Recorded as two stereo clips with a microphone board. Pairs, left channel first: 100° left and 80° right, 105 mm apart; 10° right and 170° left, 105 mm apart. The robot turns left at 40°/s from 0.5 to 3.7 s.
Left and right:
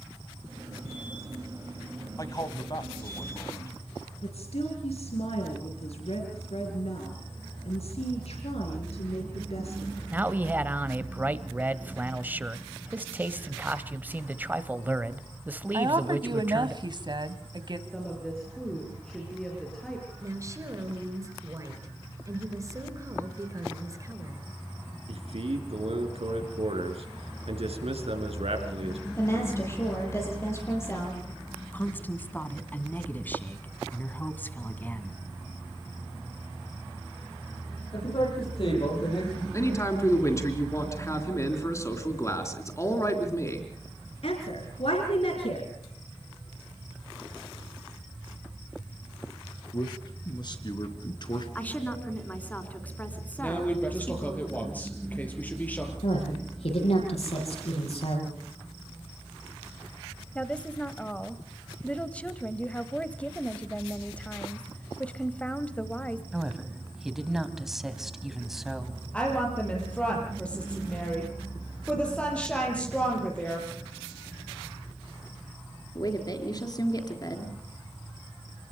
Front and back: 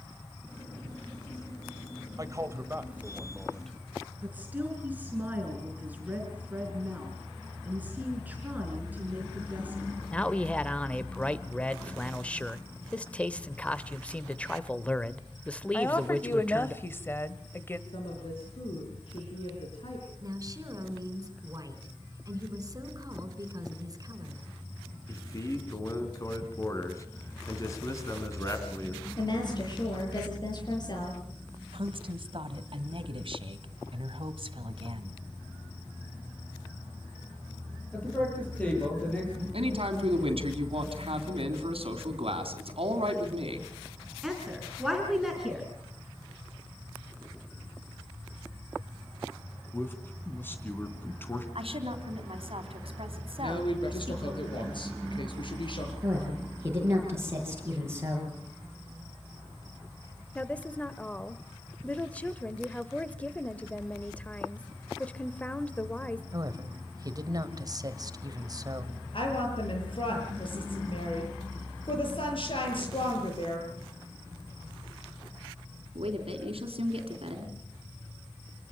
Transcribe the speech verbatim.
I called her back for one moment. But still he smiled with his red thread mouth and seemed trying to make the best of it. Now he had on a bright red flannel shirt. His taste in costume seemed a trifle lurid, the sleeves of which were turned up. I offered you enough, he said. A gift. Some of this food should be of the type. Nashiro means white, and he was so called because of his color. He feed the linen-coated porters and dismissed them as rapidly as... The master, sure, does his best for himself. Constance thought it a negative shake, and her hopes fell again. At the breakfast table, the next... Any time through the winter you want to have him in for a social glass, it's all right with me. Answer, why have we met here? With muscular retort. I should not permit myself to express itself. Now we'd better stop up at once, in case we should be shot. However, he did not desist even so. Now this is not all. Little children do have words given unto them many times, which confound the wise. However, he did not desist even so. I want them in front, persisted Mary, for the sun shines stronger there. Wait a bit, you shall soon get to bed.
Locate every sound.
2.2 s a man speaking: 135° left, 1.3 m; by 3.7 s 75° left, 1.3 m
4.2 s a woman speaking: 95° left, 5 m
10.1 s a man speaking: 65° right, 0.9 m
15.7 s a woman speaking: 70° right, 1.3 m
17.9 s a woman speaking: 15° left, 5.5 m
20.2 s a woman speaking: 135° right, 3.5 m
25.1 s a man speaking: 70° right, 4.5 m
29.2 s a woman speaking: 35° left, 8.5 m
31.7 s a woman speaking: 170° left, 1.8 m
37.9 s a man speaking: 65° left, 9.5 m
39.5 s a man speaking: 160° left, 3.5 m
44.2 s a woman speaking: 85° left, 3.5 m
49.7 s a man speaking: 60° left, 3 m
51.5 s a woman speaking: 175° left, 3 m
53.4 s a man speaking: 25° left, 5 m
56.0 s a woman speaking: 105° left, 8.5 m
60.4 s a woman speaking: 45° left, 0.9 m
66.3 s a woman speaking: 165° right, 1.7 m
69.1 s a woman speaking: 20° left, 7 m
76.0 s a woman speaking: 150° left, 3.5 m